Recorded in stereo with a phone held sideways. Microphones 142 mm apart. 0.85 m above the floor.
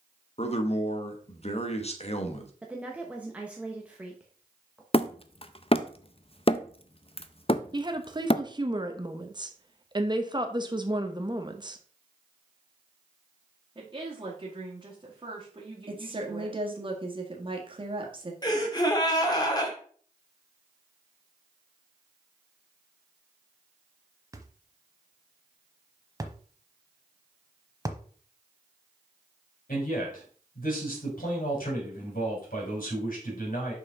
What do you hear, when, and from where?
0.4 s a man speaking: 45° left (ahead or behind), 1.3 m
2.6 s a woman speaking: 10° right (ahead or behind), 1.0 m
4.9 s hammering: 40° left (ahead or behind), 0.5 m
7.7 s a woman speaking: 30° right (ahead or behind), 0.9 m
13.8 s a woman speaking: 35° right (ahead or behind), 2 m
15.9 s a woman speaking: 35° right (ahead or behind), 1.6 m
18.4 s a gasp: 30° left (ahead or behind), 1.7 m
24.3 s a thud: 25° right (ahead or behind), 1.0 m
29.7 s a man speaking: 80° left, 3.5 m